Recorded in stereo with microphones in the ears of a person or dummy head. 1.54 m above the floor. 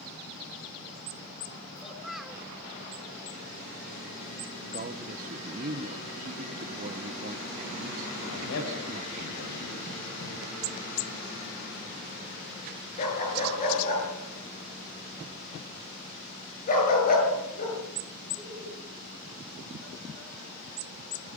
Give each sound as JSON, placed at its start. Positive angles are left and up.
{"t": 1.8, "sound": "a child speaking", "side_deg": -5, "distance_m": 2.5}
{"t": 4.7, "sound": "a man speaking", "side_deg": -40, "distance_m": 1.4}
{"t": 8.3, "sound": "a man speaking", "side_deg": 75, "distance_m": 7.0}
{"t": 13.0, "sound": "a dog barking", "side_deg": 45, "distance_m": 7.0}
{"t": 18.4, "sound": "laughter", "side_deg": 10, "distance_m": 9.5}